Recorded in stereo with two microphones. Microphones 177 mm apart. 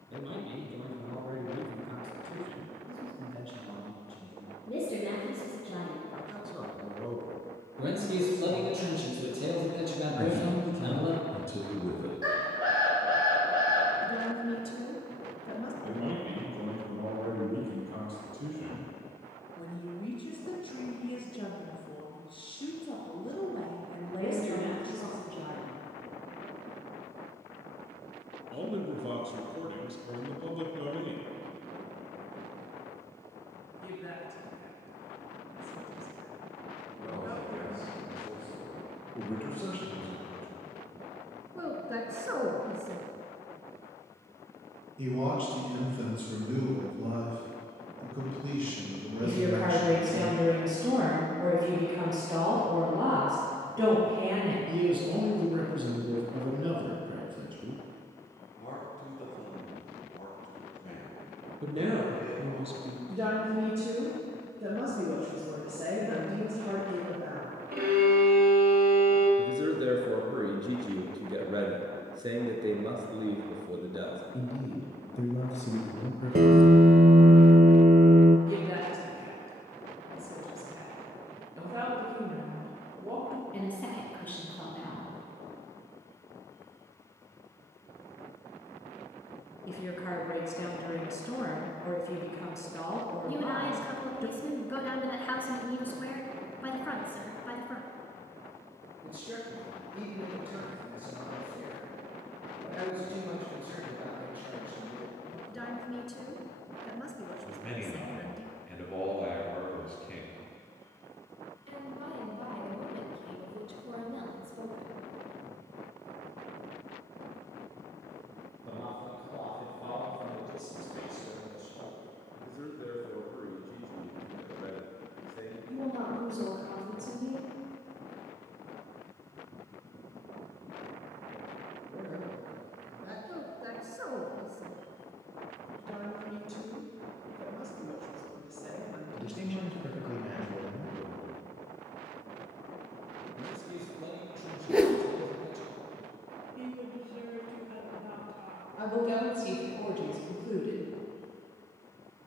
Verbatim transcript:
It might be joined an already written constitution. This was conventional language. Mister Matthews is a giant. That's not all over. Kerensky is flooding the trenches with tales of pitch about Busham, Kamala, and to you with it. Down me too? That must be. It might be joined an already written constitution. When he reaches the tree he is jumping for, he shoots up a little way and lays Mister Matthews is a giant. All LibriVox recordings are in the public domain. Give that to me. Well, yes. The winter session is well, that's so, he said. He watched the infant's renewal of life, the completion of the resurrection. If your car breaks down during a storm, or if you become stalled or lost, don't panic. He is only the representative of another grand century. Mark to the home, mark to the family. But now, he must be. Done with me too? That must be what she was going to say, but Dean's heart gave her back. The visitor therefore hurried Gigi to get ready, saying that they must leave before the dusk. Indeed, their love seemed imperfect. Give that to me, said Jessica. And without looking around, walked, and a second cushion fell down. If your car breaks down during a storm, or if you become stalled, or you and I, as a couple of policemen, go down to that house in Union Square. By the front, sir. By the front. It struck me, even in the turn, it's not unfair. But I was too much concerned about my charge to do. Darn with me too? That must be what she was going to say. And of all thy art was king. And by and by the woman came of which Coronel had spoken. The muffled cloth had fallen from the distant space during the struggle. Desert therefore hurried Gigi to get ready, saying, you will not lose all confidence in me? That, oh, that's so awesome. Darn for me too? That must be what she was going to say. The distinction is perfectly natural. In this case, playing he would deserve to have not talked. I will go and see if the orgy is concluded.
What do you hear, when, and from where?
0.1 s a man speaking: 30° right (ahead or behind), 1.7 m
2.9 s a man speaking: 30° right (ahead or behind), 1.8 m
4.7 s a woman speaking: 35° left (ahead or behind), 2 m
6.1 s a man speaking: 5° right (ahead or behind), 1.4 m
7.8 s a man speaking: 70° right (ahead or behind), 3 m
10.2 s a man speaking: 15° left (ahead or behind), 1.3 m
12.2 s a scream: 25° right (ahead or behind), 2 m
14.0 s a woman speaking: 35° left (ahead or behind), 1.3 m
15.8 s a man speaking: 65° right (ahead or behind), 3 m
19.6 s a woman speaking: 30° left (ahead or behind), 1.6 m
24.2 s a woman speaking: 50° left (ahead or behind), 3 m
28.5 s a man speaking: 35° right (ahead or behind), 1.3 m
33.8 s a woman speaking: 15° left (ahead or behind), 1.8 m
37.0 s a man speaking: 10° right (ahead or behind), 1.8 m
39.1 s a man speaking: 10° left (ahead or behind), 2.5 m
41.5 s a woman speaking: 15° right (ahead or behind), 1.1 m
45.0 s a man speaking: 30° right (ahead or behind), 3 m
49.2 s a woman speaking: 20° right (ahead or behind), 2.5 m
54.7 s a man speaking: 30° right (ahead or behind), 1.5 m
58.6 s a man speaking: 45° left (ahead or behind), 3 m
61.6 s a woman speaking: 40° right (ahead or behind), 1.3 m
63.1 s a woman speaking: 40° right (ahead or behind), 2.0 m
67.7 s a violin: 60° right (ahead or behind), 1.6 m
69.4 s a man speaking: 25° right (ahead or behind), 1.3 m
74.3 s a man speaking: 40° left (ahead or behind), 1.8 m
76.3 s a piano: 60° right (ahead or behind), 0.6 m
78.5 s a woman speaking: 20° right (ahead or behind), 2 m
83.5 s a woman speaking: 10° left (ahead or behind), 2.5 m
89.7 s a woman speaking: 15° left (ahead or behind), 1.3 m
93.3 s a woman speaking: 10° left (ahead or behind), 1.1 m
99.0 s a man speaking: 30° right (ahead or behind), 3 m
105.5 s a woman speaking: centre (ahead or behind), 1.2 m
107.5 s a man speaking: 5° left (ahead or behind), 2.0 m
111.7 s a woman speaking: 40° right (ahead or behind), 1.5 m
118.7 s a man speaking: 25° left (ahead or behind), 1.8 m
122.3 s a man speaking: 20° left (ahead or behind), 1.8 m
125.7 s a woman speaking: 45° right (ahead or behind), 2.5 m
131.8 s a man speaking: 15° right (ahead or behind), 1.9 m
133.3 s a woman speaking: 20° right (ahead or behind), 1.1 m
135.8 s a woman speaking: centre (ahead or behind), 2.5 m
139.1 s a man speaking: 5° right (ahead or behind), 2 m
143.3 s a man speaking: 20° right (ahead or behind), 2.5 m
144.7 s a whoosh: 5° right (ahead or behind), 0.6 m
146.6 s a woman speaking: 60° right (ahead or behind), 2.5 m
148.8 s a woman speaking: 50° left (ahead or behind), 2.5 m